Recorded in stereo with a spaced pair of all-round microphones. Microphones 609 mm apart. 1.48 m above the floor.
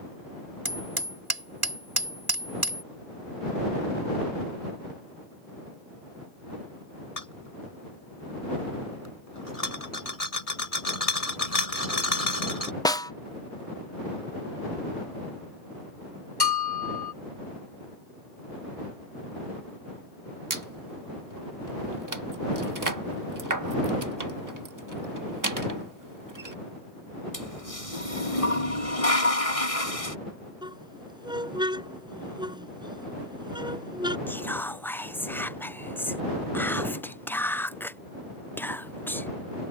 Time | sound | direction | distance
0.7 | hammering | 40° right (ahead or behind) | ?
7.2 | a rattle | 80° left | ?
12.8 | a snare drum | 5° left (ahead or behind) | ?
16.4 | a bell | 40° left (ahead or behind) | ?
20.5 | a squeak | 35° right (ahead or behind) | ?
27.3 | a toilet flushing | 70° left (ahead or behind) | ?
30.6 | a squeak | 5° right (ahead or behind) | ?
34.3 | whispering | 5° left (ahead or behind) | ?